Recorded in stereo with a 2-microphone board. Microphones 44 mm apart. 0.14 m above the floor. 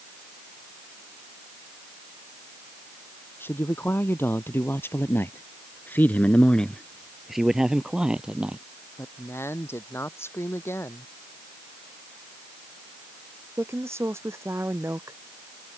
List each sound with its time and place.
3.4 s a man speaking: 55° left (ahead or behind); by 8.6 s 25° right (ahead or behind)
9.0 s a woman speaking: 70° left (ahead or behind)
13.6 s a woman speaking: 75° right (ahead or behind)